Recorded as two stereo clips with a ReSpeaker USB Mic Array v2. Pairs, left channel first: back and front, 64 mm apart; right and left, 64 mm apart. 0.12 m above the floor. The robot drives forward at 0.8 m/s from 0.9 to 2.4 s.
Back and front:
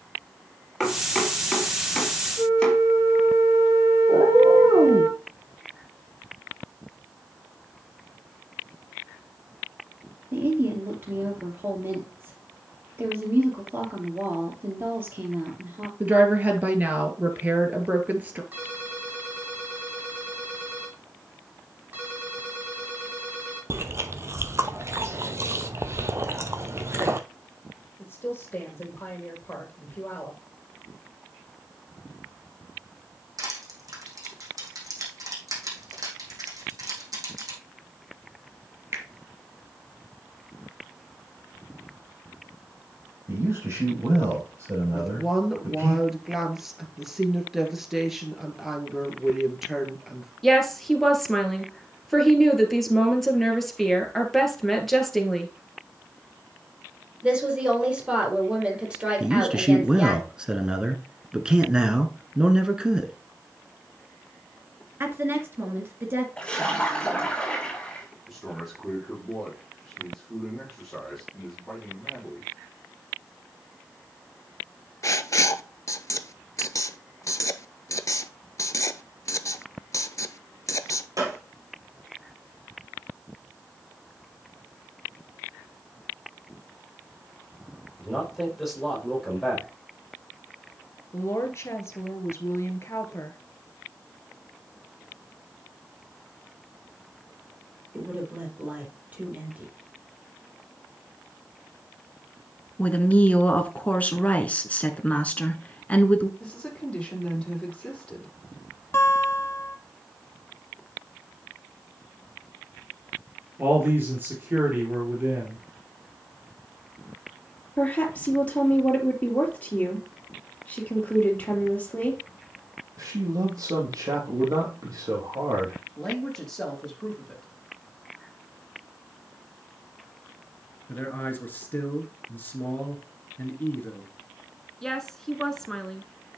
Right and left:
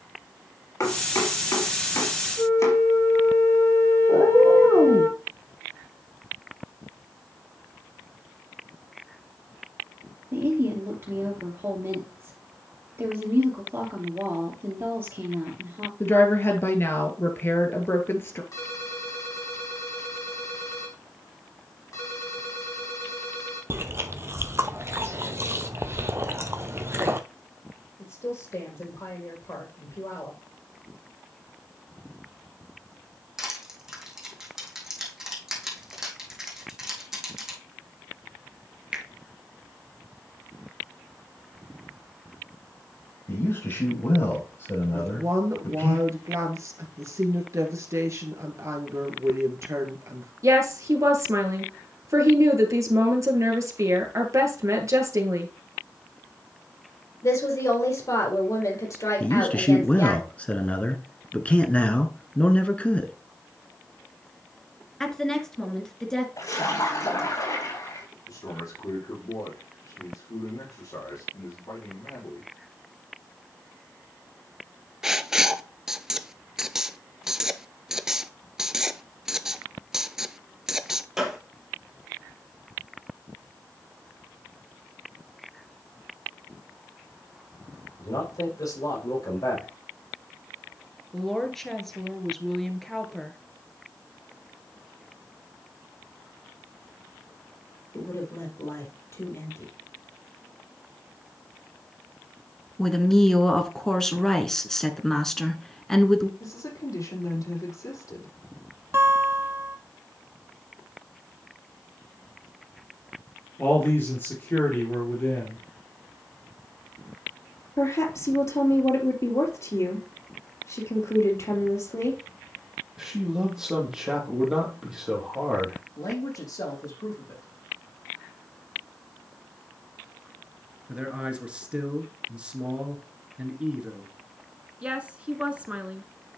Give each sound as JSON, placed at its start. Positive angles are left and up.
{"t": 0.8, "sound": "chopping", "azimuth_deg": -85, "distance_m": 3.5}
{"t": 2.4, "sound": "a flute", "azimuth_deg": -45, "distance_m": 6.5}
{"t": 4.1, "sound": "a cat meowing", "azimuth_deg": 15, "distance_m": 2.5}
{"t": 10.3, "sound": "a woman speaking", "azimuth_deg": 45, "distance_m": 3.0}
{"t": 16.0, "sound": "a woman speaking", "azimuth_deg": -55, "distance_m": 2.0}
{"t": 18.5, "sound": "a ringtone", "azimuth_deg": -55, "distance_m": 4.5}
{"t": 23.7, "sound": "chewing", "azimuth_deg": 45, "distance_m": 0.7}
{"t": 28.0, "sound": "a woman speaking", "azimuth_deg": -120, "distance_m": 3.5}
{"t": 33.4, "sound": "crushing", "azimuth_deg": 10, "distance_m": 4.0}
{"t": 38.9, "sound": "a finger snap", "azimuth_deg": 20, "distance_m": 2.0}
{"t": 43.3, "sound": "a man speaking", "azimuth_deg": -45, "distance_m": 5.5}
{"t": 44.9, "sound": "a woman speaking", "azimuth_deg": 85, "distance_m": 1.8}
{"t": 50.4, "sound": "a woman speaking", "azimuth_deg": 95, "distance_m": 1.9}
{"t": 57.2, "sound": "a woman speaking", "azimuth_deg": -70, "distance_m": 4.0}
{"t": 59.2, "sound": "a man speaking", "azimuth_deg": -55, "distance_m": 1.1}
{"t": 65.0, "sound": "a woman speaking", "azimuth_deg": -10, "distance_m": 2.0}
{"t": 66.4, "sound": "a splash", "azimuth_deg": -105, "distance_m": 6.0}
{"t": 68.3, "sound": "a man speaking", "azimuth_deg": -90, "distance_m": 4.5}
{"t": 75.0, "sound": "writing", "azimuth_deg": 170, "distance_m": 0.5}
{"t": 81.2, "sound": "a gunshot", "azimuth_deg": 10, "distance_m": 2.5}
{"t": 88.0, "sound": "a man speaking", "azimuth_deg": -90, "distance_m": 5.5}
{"t": 91.1, "sound": "a woman speaking", "azimuth_deg": -175, "distance_m": 1.5}
{"t": 97.9, "sound": "a man speaking", "azimuth_deg": -60, "distance_m": 4.0}
{"t": 102.8, "sound": "a woman speaking", "azimuth_deg": -165, "distance_m": 1.1}
{"t": 106.4, "sound": "a woman speaking", "azimuth_deg": -105, "distance_m": 4.5}
{"t": 108.9, "sound": "a guitar", "azimuth_deg": 135, "distance_m": 1.0}
{"t": 113.6, "sound": "a man speaking", "azimuth_deg": -45, "distance_m": 2.5}
{"t": 117.8, "sound": "a woman speaking", "azimuth_deg": -115, "distance_m": 3.0}
{"t": 123.0, "sound": "a man speaking", "azimuth_deg": 10, "distance_m": 3.5}
{"t": 126.0, "sound": "a man speaking", "azimuth_deg": -95, "distance_m": 4.5}
{"t": 130.9, "sound": "a man speaking", "azimuth_deg": 150, "distance_m": 1.9}
{"t": 134.8, "sound": "a woman speaking", "azimuth_deg": 110, "distance_m": 1.1}